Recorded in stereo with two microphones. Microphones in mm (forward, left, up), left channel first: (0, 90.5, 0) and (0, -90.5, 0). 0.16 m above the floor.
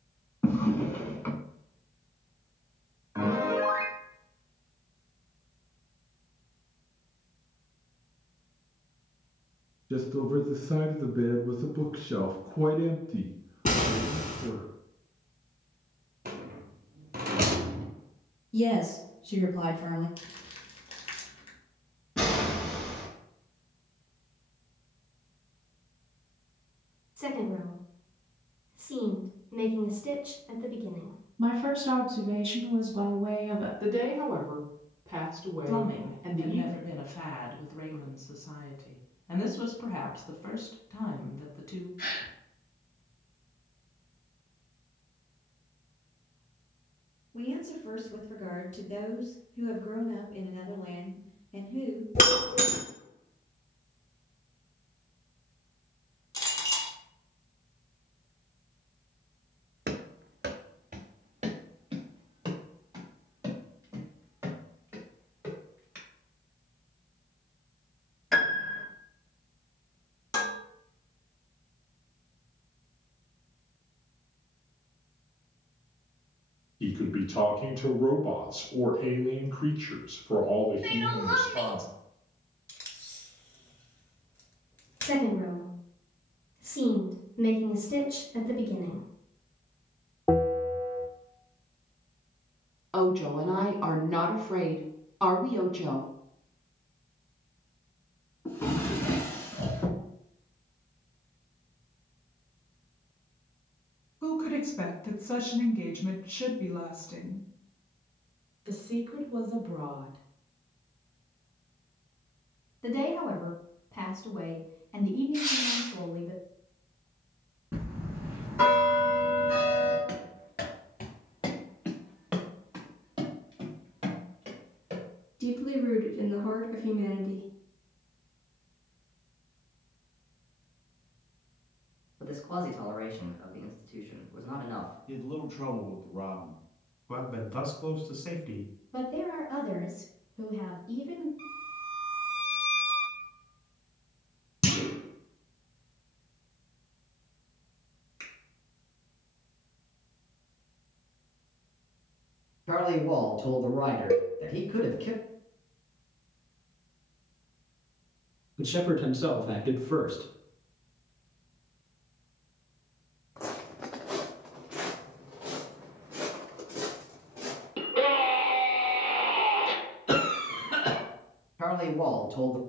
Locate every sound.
0.4 s a drawer: 15° left (ahead or behind), 0.6 m
3.1 s a piano: 15° right (ahead or behind), 0.6 m
9.9 s a man speaking: 10° right (ahead or behind), 1.4 m
13.7 s an explosion: 45° left (ahead or behind), 0.5 m
16.2 s a rattle: 60° right (ahead or behind), 0.7 m
18.5 s a woman speaking: 40° left (ahead or behind), 1.5 m
20.2 s crumpling: 35° left (ahead or behind), 1.0 m
22.2 s an explosion: 5° left (ahead or behind), 1.6 m
27.2 s a woman speaking: 10° right (ahead or behind), 1.2 m
31.4 s a woman speaking: 30° right (ahead or behind), 1.5 m
33.8 s a woman speaking: 20° right (ahead or behind), 1.3 m
35.7 s a woman speaking: 15° left (ahead or behind), 1.2 m
42.0 s a gasp: 60° left (ahead or behind), 1.0 m
47.3 s a woman speaking: 40° left (ahead or behind), 1.9 m
52.1 s breaking glass: 45° left (ahead or behind), 0.8 m
56.3 s a clink: 20° left (ahead or behind), 1.2 m
59.9 s running footsteps: 70° right (ahead or behind), 0.6 m; by 66.0 s 10° right (ahead or behind), 3 m
68.3 s a piano: centre (ahead or behind), 1.3 m
70.3 s dishes clattering: 20° left (ahead or behind), 0.7 m
76.8 s a man speaking: 20° left (ahead or behind), 1.4 m
80.8 s crying: 10° right (ahead or behind), 1.0 m
82.7 s tape being pulled: 10° left (ahead or behind), 1.2 m
85.0 s a woman speaking: 55° left (ahead or behind), 2 m
90.3 s a bell: 15° left (ahead or behind), 1.0 m
92.9 s a woman speaking: centre (ahead or behind), 1.0 m
98.5 s a drawer: 15° left (ahead or behind), 0.8 m
104.2 s a woman speaking: 15° left (ahead or behind), 1.2 m
108.7 s a woman speaking: 30° right (ahead or behind), 1.5 m
112.8 s a woman speaking: 15° left (ahead or behind), 1.1 m
115.3 s tearing paper: 45° left (ahead or behind), 1.6 m
117.7 s a bell: 15° right (ahead or behind), 1.7 m
120.1 s running footsteps: 75° left (ahead or behind), 1.2 m; by 125.0 s 40° right (ahead or behind), 2.5 m
125.4 s a woman speaking: 15° left (ahead or behind), 1.7 m
132.2 s a man speaking: 10° left (ahead or behind), 1.6 m
135.1 s a man speaking: 35° left (ahead or behind), 1.5 m
137.1 s a man speaking: 10° left (ahead or behind), 1.0 m
138.9 s a woman speaking: 20° left (ahead or behind), 1.1 m
141.4 s a violin: 30° left (ahead or behind), 1.8 m
144.6 s a clunk: 35° left (ahead or behind), 0.7 m
148.2 s a finger snap: 20° left (ahead or behind), 1.7 m
152.7 s a man speaking: 40° left (ahead or behind), 1.7 m
154.1 s a cowbell: 20° left (ahead or behind), 0.7 m
158.6 s a man speaking: 20° right (ahead or behind), 1.3 m
163.4 s footsteps: 15° left (ahead or behind), 0.6 m; by 167.7 s 15° right (ahead or behind), 3 m
167.8 s a scream: 30° left (ahead or behind), 1.6 m
170.1 s a cough: 35° left (ahead or behind), 2.0 m
171.6 s a man speaking: 10° left (ahead or behind), 1.1 m